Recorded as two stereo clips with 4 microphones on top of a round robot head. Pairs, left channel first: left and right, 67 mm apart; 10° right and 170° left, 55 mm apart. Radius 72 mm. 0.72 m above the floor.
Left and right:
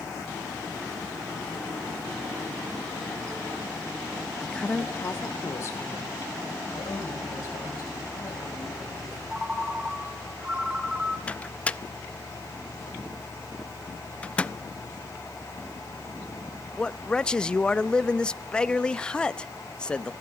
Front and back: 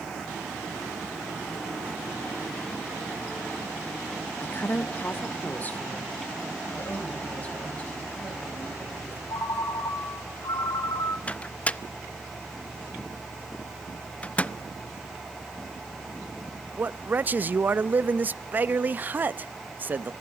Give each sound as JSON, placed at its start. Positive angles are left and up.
{"t": 4.4, "sound": "a woman speaking", "azimuth_deg": 0, "distance_m": 0.9}
{"t": 9.3, "sound": "a ringtone", "azimuth_deg": -10, "distance_m": 1.6}
{"t": 11.3, "sound": "a microwave", "azimuth_deg": 35, "distance_m": 0.5}
{"t": 16.8, "sound": "a man speaking", "azimuth_deg": 155, "distance_m": 0.6}